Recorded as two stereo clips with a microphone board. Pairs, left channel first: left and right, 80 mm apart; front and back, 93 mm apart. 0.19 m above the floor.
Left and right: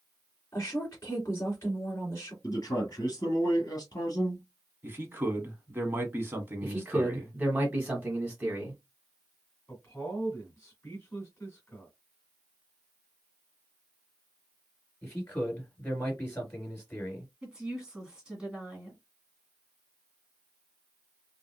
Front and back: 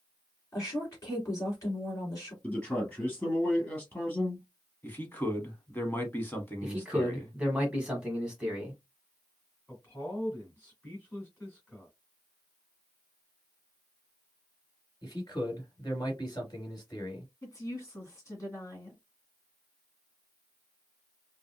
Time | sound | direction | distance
0.5 | a woman speaking | 45° left | 2 m
2.4 | a man speaking | 65° left | 2.5 m
4.8 | a man speaking | 55° right | 1.2 m
6.6 | a man speaking | 120° right | 1.1 m
9.7 | a man speaking | 45° left | 1.8 m
15.0 | a man speaking | 40° left | 2.5 m
17.4 | a woman speaking | 15° right | 1.8 m